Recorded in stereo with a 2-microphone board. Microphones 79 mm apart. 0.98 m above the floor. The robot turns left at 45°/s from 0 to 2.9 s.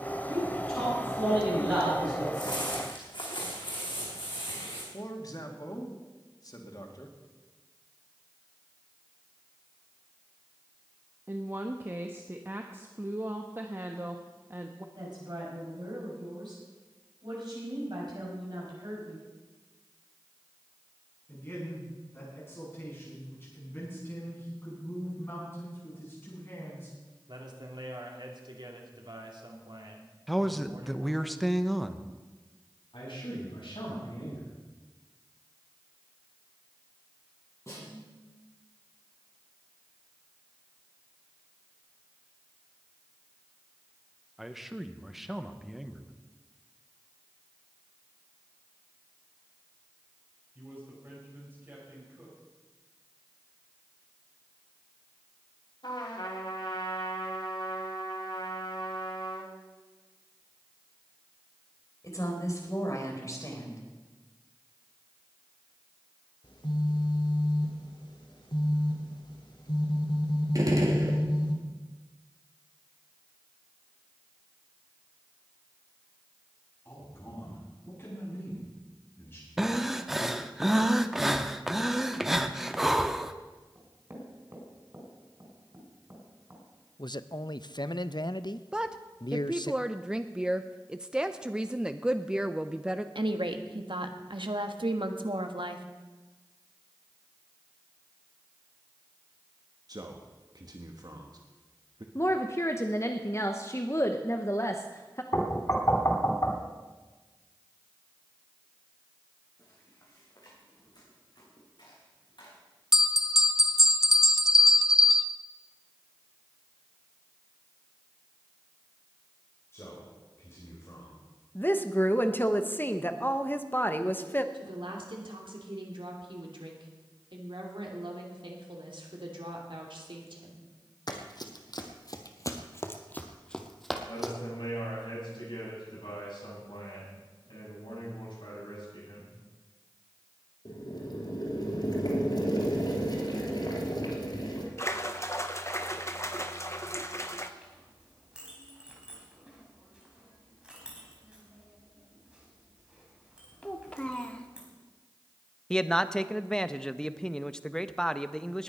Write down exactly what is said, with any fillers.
Stop falling in love is what. For example, said the doctor. In one case, the axe flew off the handle and... That's a bright little girl of yours. What did she mean by telling you not to hurt me? Again, that exaltation which convinced him he could move mountains with his two hands. Let us then lay our heads together to devise some plan. How is it that we are staying on? I assure you, I shall not be angered. I assure you, I shall not be angered. He was the Frenchman's Captain Cook. It's on this floor, I understand. All gone. What can that mean? Was it only feminine vanity? But beer if people are to drink beer, it stands to reason that good beer will be better. At any rate, he thought, I shall have three months more of life. So, continued Franz. More of a Puritan than anything else, she would, nevertheless, have... This grew until it seemed that all his body was fit to the last intoxicating draught he would drink, in reverent loving thankfulness for the draught vouchsafed him. Let us then lay our heads together to devise some plan, and in the morning we'll try to rescue him. He had not taken advantage of the opinion which the great body of the English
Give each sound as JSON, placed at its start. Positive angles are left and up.
{"t": 0.3, "sound": "a man speaking", "azimuth_deg": 40, "distance_m": 8.5}
{"t": 2.3, "sound": "footsteps", "side_deg": 55, "distance_m": 3.5}
{"t": 4.9, "sound": "a man speaking", "side_deg": 50, "distance_m": 1.9}
{"t": 11.3, "sound": "a woman speaking", "side_deg": -30, "distance_m": 0.9}
{"t": 14.9, "sound": "a woman speaking", "side_deg": -65, "distance_m": 6.5}
{"t": 21.3, "sound": "a man speaking", "side_deg": 30, "distance_m": 8.5}
{"t": 27.3, "sound": "a man speaking", "side_deg": -60, "distance_m": 2.5}
{"t": 30.3, "sound": "a man speaking", "side_deg": 0, "distance_m": 0.8}
{"t": 32.9, "sound": "a man speaking", "side_deg": 75, "distance_m": 8.5}
{"t": 37.7, "sound": "a snare drum", "side_deg": 35, "distance_m": 8.5}
{"t": 44.4, "sound": "a man speaking", "side_deg": -5, "distance_m": 0.9}
{"t": 50.5, "sound": "a man speaking", "side_deg": -25, "distance_m": 5.5}
{"t": 55.8, "sound": "a trumpet", "side_deg": 70, "distance_m": 3.0}
{"t": 62.0, "sound": "a woman speaking", "side_deg": 40, "distance_m": 3.5}
{"t": 66.4, "sound": "a phone buzzing", "side_deg": 75, "distance_m": 2.0}
{"t": 70.5, "sound": "a gunshot", "side_deg": -45, "distance_m": 2.5}
{"t": 76.8, "sound": "a man speaking", "side_deg": 30, "distance_m": 9.5}
{"t": 79.6, "sound": "breathing", "side_deg": -5, "distance_m": 0.7}
{"t": 83.8, "sound": "knocking", "side_deg": -35, "distance_m": 3.5}
{"t": 87.0, "sound": "a man speaking", "side_deg": 60, "distance_m": 0.5}
{"t": 88.7, "sound": "a woman speaking", "side_deg": -10, "distance_m": 0.5}
{"t": 93.2, "sound": "a woman speaking", "side_deg": -75, "distance_m": 1.2}
{"t": 99.9, "sound": "a man speaking", "side_deg": -50, "distance_m": 1.1}
{"t": 102.2, "sound": "a woman speaking", "side_deg": 35, "distance_m": 0.8}
{"t": 105.3, "sound": "knocking", "side_deg": 40, "distance_m": 2.5}
{"t": 109.6, "sound": "footsteps", "side_deg": 30, "distance_m": 6.0}
{"t": 112.9, "sound": "a bell", "side_deg": -5, "distance_m": 0.7}
{"t": 119.7, "sound": "a man speaking", "side_deg": 30, "distance_m": 4.0}
{"t": 121.5, "sound": "a woman speaking", "side_deg": 25, "distance_m": 0.9}
{"t": 124.5, "sound": "a woman speaking", "side_deg": -80, "distance_m": 3.0}
{"t": 131.1, "sound": "running footsteps", "side_deg": 55, "distance_m": 2.0}
{"t": 134.1, "sound": "a man speaking", "side_deg": 65, "distance_m": 8.0}
{"t": 140.7, "sound": "boiling", "side_deg": 60, "distance_m": 3.0}
{"t": 144.8, "sound": "a splash", "side_deg": 35, "distance_m": 0.9}
{"t": 147.6, "sound": "a clink", "side_deg": -10, "distance_m": 4.0}
{"t": 153.6, "sound": "a child speaking", "side_deg": 15, "distance_m": 1.3}
{"t": 155.7, "sound": "a man speaking", "side_deg": 10, "distance_m": 0.6}